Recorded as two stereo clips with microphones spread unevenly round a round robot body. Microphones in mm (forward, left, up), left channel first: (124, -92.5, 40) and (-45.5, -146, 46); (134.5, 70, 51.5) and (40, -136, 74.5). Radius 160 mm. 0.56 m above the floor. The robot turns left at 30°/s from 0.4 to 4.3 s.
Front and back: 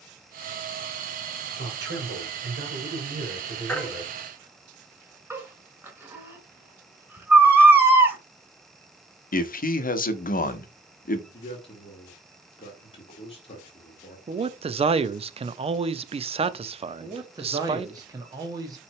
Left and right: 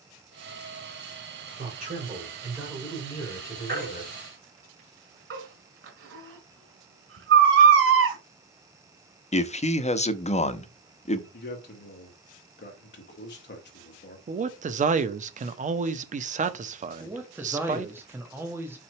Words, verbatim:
Fluff trembled and got a little nearer to the river. If he has a gun, it... What desires can always be satisfied? What desires can always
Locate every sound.
1.6 s a man speaking: 170° right, 3 m; by 4.1 s 110° left, 3 m
3.7 s a baby crying: 65° right, 2.5 m; by 8.2 s 85° right, 2.5 m
9.3 s a man speaking: 20° left, 1.0 m
11.3 s a man speaking: 70° left, 1.7 m
14.3 s a man speaking: 150° right, 0.6 m
17.0 s a man speaking: 165° left, 1.1 m